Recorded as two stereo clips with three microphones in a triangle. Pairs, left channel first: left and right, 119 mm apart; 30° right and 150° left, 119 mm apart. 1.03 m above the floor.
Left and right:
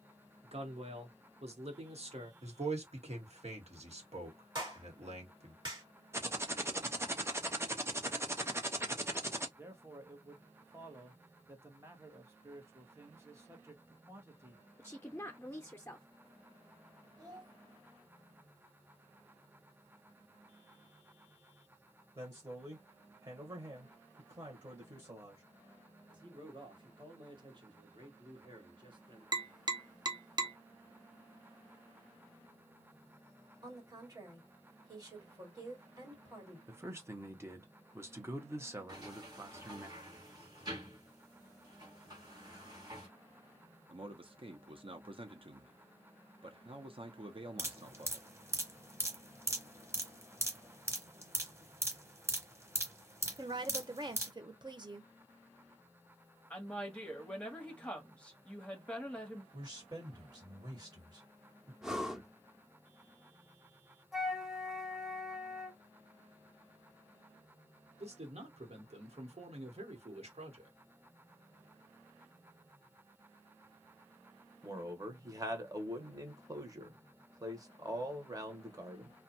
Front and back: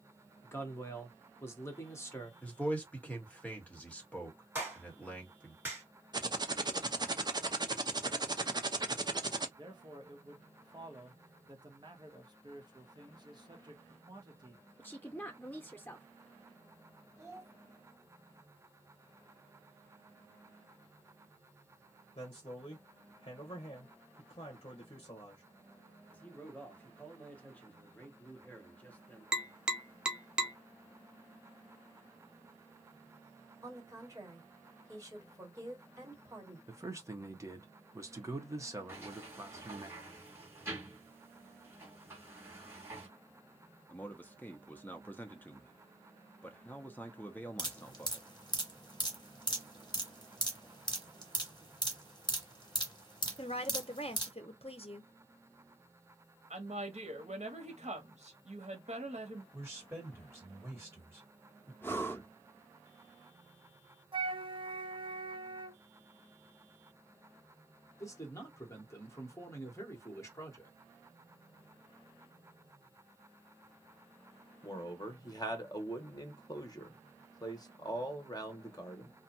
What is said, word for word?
gunwale was living astir. His voice became faint as he spoke, and at length... Therefore, it would follow that the matter of spiritual things is subject to quantity. But she could not release herself. Then slowly, hand over hand, he climbed toward the fuselage. As he rode off, he called my attention to the great blue heron just then. On the contrary, he should forgive and pardon. The first thing they did was to go to the cellar where the plaster met. A mode of escape was now presented to me, but how was I to avail myself of it? You can ride about the ranch if it would please you. And my dear, whenever he comes, you had better let him... We're spenders and wasters. This did not prevent them from forming a very foolish project. Moreover, he had a wooden enclosure placed all round the garden,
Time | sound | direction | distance
0.4 | a man speaking | 95° right | 1.0 m
2.4 | a man speaking | 110° right | 1.2 m
4.5 | a clap | 135° right | 2 m
6.1 | typing on a keyboard | 155° right | 0.6 m
9.6 | a man speaking | 155° right | 1.0 m
14.8 | a woman speaking | 30° left | 0.5 m
17.2 | a child speaking | 145° right | 1.8 m
22.1 | a man speaking | 50° right | 0.8 m
26.1 | a man speaking | 105° right | 1.0 m
29.3 | tapping | 130° right | 0.6 m
33.6 | a woman speaking | 145° right | 1.8 m
36.7 | a man speaking | 150° right | 0.8 m
38.9 | a sliding door | 140° right | 1.5 m
43.9 | a man speaking | 105° right | 0.5 m
47.6 | dripping | 40° right | 1.0 m
53.4 | a woman speaking | 45° right | 0.7 m
56.5 | a woman speaking | 170° left | 1.2 m
59.5 | a man speaking | 140° right | 1.8 m
61.8 | breathing | 15° right | 0.6 m
64.1 | a flute | 175° right | 0.5 m
68.0 | a man speaking | 95° right | 1.2 m
74.6 | a man speaking | 60° right | 0.9 m